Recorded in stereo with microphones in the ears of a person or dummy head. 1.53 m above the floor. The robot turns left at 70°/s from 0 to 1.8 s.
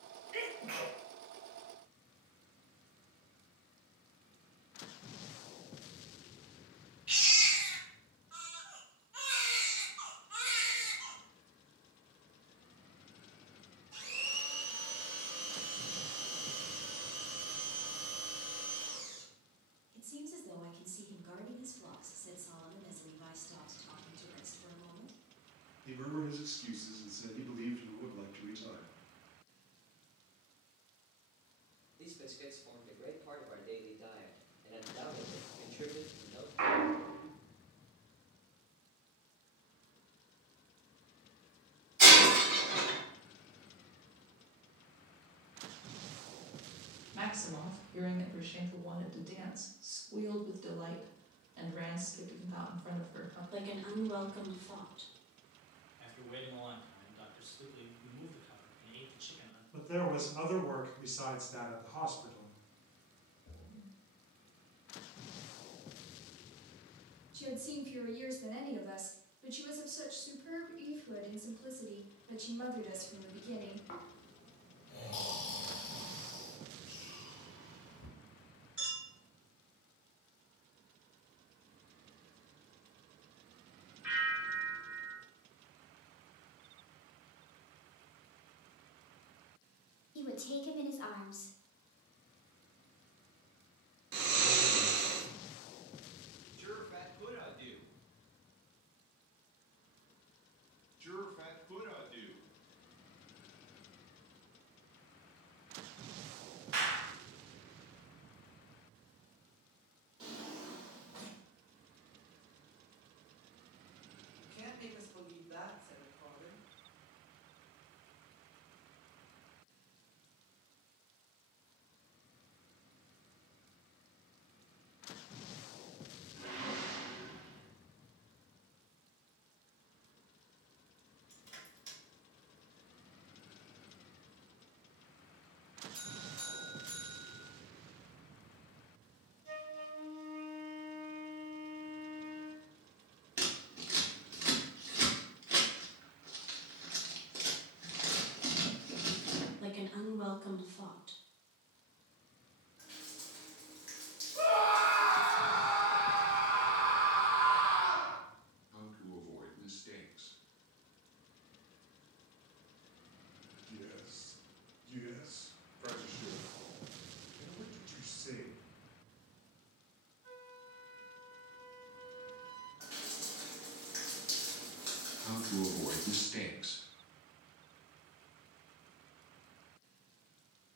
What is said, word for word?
Seems as though I can see him guarding his flocks, said Solomon as Levi stopped talking to rest for a moment. He murmured his excuses and said he believed he would like to retire. These biscuits formed a great part of our daily diet and undoubtedly contributed to no... Maximoff, hearing that Grushenka wanted to dance, squealed with delight and ran skipping about in front of her. Like an unwelcome thought. After waiting a long time, Doctor Slutley removed the cover and ate the chicken. But there was other work besides that at the hospital. She had seen fewer years than any of us, but she was of such superb youthhood and simplicity that she mothered us from the beginning. He would take him in his arms. Sure, fat could I do? Sure, fat could I do? You can't make us believe that, said her father. An unwelcome thought. How to avoid mistakes. Yes, yes, Fratership. And what did you say? How to avoid mistakes.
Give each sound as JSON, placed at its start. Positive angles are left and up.
{"t": 0.3, "sound": "a sneeze", "azimuth_deg": -45, "distance_m": 0.9}
{"t": 7.1, "sound": "a baby crying", "side_deg": -10, "distance_m": 0.5}
{"t": 13.9, "sound": "a blender", "side_deg": -75, "distance_m": 1.6}
{"t": 19.9, "sound": "a woman speaking", "side_deg": -85, "distance_m": 1.2}
{"t": 25.9, "sound": "a man speaking", "side_deg": -60, "distance_m": 0.8}
{"t": 32.0, "sound": "a man speaking", "side_deg": -15, "distance_m": 0.7}
{"t": 36.6, "sound": "a clunk", "side_deg": -70, "distance_m": 0.5}
{"t": 42.0, "sound": "breaking glass", "side_deg": -60, "distance_m": 1.8}
{"t": 47.1, "sound": "a woman speaking", "side_deg": -45, "distance_m": 1.0}
{"t": 53.5, "sound": "a woman speaking", "side_deg": -30, "distance_m": 1.0}
{"t": 56.0, "sound": "a man speaking", "side_deg": -70, "distance_m": 1.1}
{"t": 59.7, "sound": "a man speaking", "side_deg": -10, "distance_m": 1.1}
{"t": 63.5, "sound": "a splash", "side_deg": 70, "distance_m": 0.6}
{"t": 67.3, "sound": "a woman speaking", "side_deg": -80, "distance_m": 1.7}
{"t": 73.9, "sound": "snoring", "side_deg": 65, "distance_m": 0.6}
{"t": 78.8, "sound": "a clink", "side_deg": -30, "distance_m": 1.3}
{"t": 84.0, "sound": "a bell", "side_deg": -15, "distance_m": 0.8}
{"t": 90.2, "sound": "a woman speaking", "side_deg": 80, "distance_m": 0.6}
{"t": 94.1, "sound": "snoring", "side_deg": -60, "distance_m": 0.6}
{"t": 96.6, "sound": "a man speaking", "side_deg": -70, "distance_m": 0.9}
{"t": 101.0, "sound": "a man speaking", "side_deg": -5, "distance_m": 0.9}
{"t": 106.7, "sound": "a clap", "side_deg": -60, "distance_m": 0.6}
{"t": 110.2, "sound": "a drawer", "side_deg": -30, "distance_m": 1.2}
{"t": 114.4, "sound": "a woman speaking", "side_deg": -65, "distance_m": 1.4}
{"t": 126.3, "sound": "a whoosh", "side_deg": -85, "distance_m": 1.1}
{"t": 131.3, "sound": "crushing", "side_deg": -65, "distance_m": 1.8}
{"t": 135.9, "sound": "a buzzer", "side_deg": -45, "distance_m": 1.1}
{"t": 139.4, "sound": "a flute", "side_deg": -45, "distance_m": 0.8}
{"t": 143.4, "sound": "scissors", "side_deg": -10, "distance_m": 0.6}
{"t": 149.6, "sound": "a woman speaking", "side_deg": -85, "distance_m": 1.2}
{"t": 152.8, "sound": "dripping", "side_deg": -10, "distance_m": 0.7}
{"t": 154.3, "sound": "a scream", "side_deg": -70, "distance_m": 0.9}
{"t": 158.7, "sound": "a man speaking", "side_deg": 60, "distance_m": 0.5}
{"t": 163.7, "sound": "a man speaking", "side_deg": -25, "distance_m": 0.8}
{"t": 170.2, "sound": "a flute", "side_deg": -50, "distance_m": 1.6}
{"t": 172.8, "sound": "dripping", "side_deg": -20, "distance_m": 0.5}
{"t": 175.2, "sound": "a man speaking", "side_deg": 0, "distance_m": 0.9}